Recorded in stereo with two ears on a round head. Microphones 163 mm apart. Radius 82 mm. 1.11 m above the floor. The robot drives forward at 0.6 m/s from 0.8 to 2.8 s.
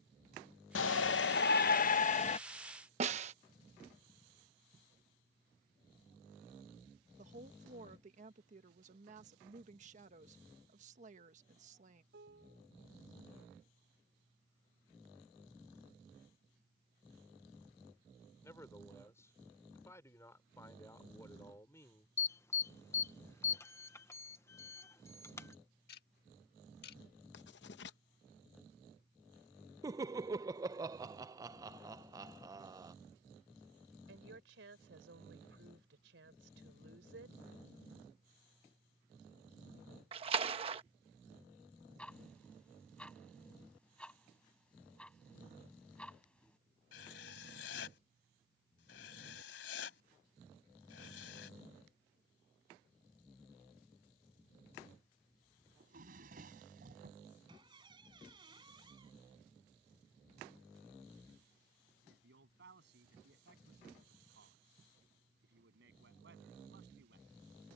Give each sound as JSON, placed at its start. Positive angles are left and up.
{"t": 0.8, "sound": "a shout", "side_deg": 80}
{"t": 3.0, "sound": "a snare drum", "side_deg": -40}
{"t": 7.2, "sound": "a woman speaking", "side_deg": -45}
{"t": 12.1, "sound": "a piano", "side_deg": -60}
{"t": 18.4, "sound": "a man speaking", "side_deg": 15}
{"t": 22.2, "sound": "an alarm", "side_deg": 15}
{"t": 25.9, "sound": "ticking", "side_deg": 65}
{"t": 27.3, "sound": "writing", "side_deg": 70}
{"t": 29.8, "sound": "laughter", "side_deg": -20}
{"t": 34.1, "sound": "a woman speaking", "side_deg": -70}
{"t": 40.1, "sound": "a splash", "side_deg": -35}
{"t": 42.0, "sound": "ticking", "side_deg": 5}
{"t": 46.9, "sound": "writing", "side_deg": 70}
{"t": 55.8, "sound": "a drawer", "side_deg": -50}
{"t": 57.5, "sound": "a squeak", "side_deg": -30}
{"t": 62.0, "sound": "a man speaking", "side_deg": -70}